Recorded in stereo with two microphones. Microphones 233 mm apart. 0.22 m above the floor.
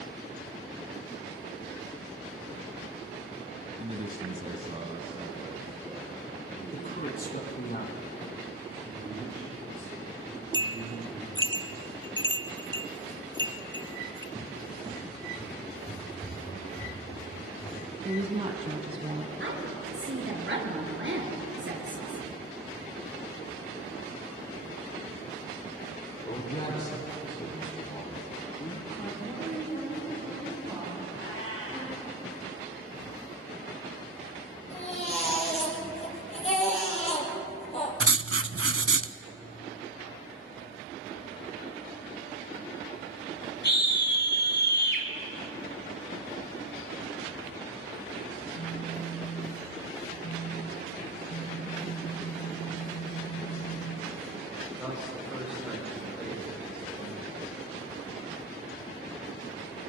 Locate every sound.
3.8 s a man speaking: 30° right (ahead or behind), 1.3 m; by 7.7 s 10° right (ahead or behind), 5.5 m
6.7 s a man speaking: 40° left (ahead or behind), 2 m
8.8 s a man speaking: 15° right (ahead or behind), 7.5 m
10.5 s a bell: 20° right (ahead or behind), 0.7 m
14.3 s a cupboard door: 15° right (ahead or behind), 4 m
18.1 s a woman speaking: 30° right (ahead or behind), 1.4 m
19.4 s a woman speaking: 55° right (ahead or behind), 4 m
26.2 s a man speaking: 35° left (ahead or behind), 6.5 m
29.2 s a woman speaking: 10° right (ahead or behind), 8 m
31.1 s a cat meowing: 65° left (ahead or behind), 4 m
34.7 s a baby crying: 25° left (ahead or behind), 4 m
38.0 s writing: 65° right (ahead or behind), 0.6 m
43.6 s a scream: 45° left (ahead or behind), 2 m
48.4 s a phone buzzing: 75° left (ahead or behind), 6.5 m
54.8 s a man speaking: 5° right (ahead or behind), 9 m